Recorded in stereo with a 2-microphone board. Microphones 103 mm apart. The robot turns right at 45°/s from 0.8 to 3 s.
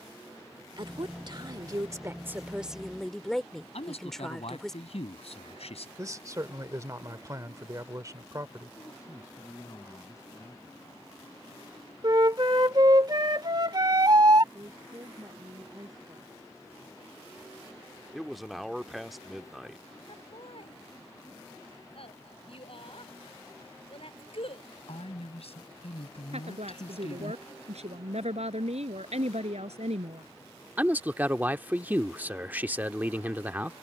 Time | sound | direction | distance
0.8 | a woman speaking | 95° right | ?
3.7 | a man speaking | 70° left (ahead or behind) | ?
6.0 | a man speaking | 30° right (ahead or behind) | ?
8.8 | a man speaking | 30° left (ahead or behind) | ?
12.0 | a flute | 40° right (ahead or behind) | ?
14.5 | a woman speaking | 30° right (ahead or behind) | ?
18.1 | a man speaking | centre (ahead or behind) | ?
20.1 | laughter | 60° left (ahead or behind) | ?
24.9 | a woman speaking | 70° left (ahead or behind) | ?
26.3 | a woman speaking | 80° right | ?
30.8 | a man speaking | 15° right (ahead or behind) | ?